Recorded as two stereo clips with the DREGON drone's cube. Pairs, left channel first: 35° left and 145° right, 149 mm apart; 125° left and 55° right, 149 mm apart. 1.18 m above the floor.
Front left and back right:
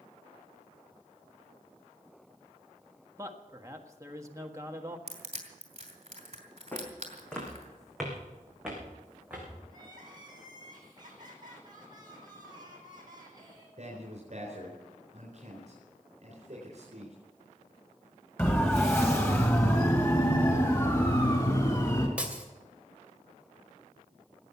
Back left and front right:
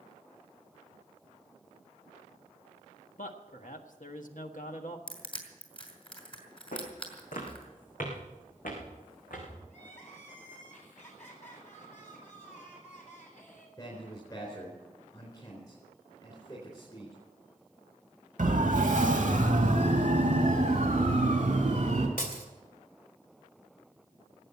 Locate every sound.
3.2 s a man speaking: 145° left, 1.5 m
5.1 s crushing: 175° left, 3.5 m
6.7 s footsteps: 110° left, 4.5 m; by 9.5 s 135° left, 7 m
9.7 s crying: 155° left, 7.5 m
13.8 s a man speaking: straight behind, 4.5 m
18.4 s a siren: 40° right, 2 m; by 22.1 s 25° right, 4 m
22.2 s breaking glass: 135° left, 2.5 m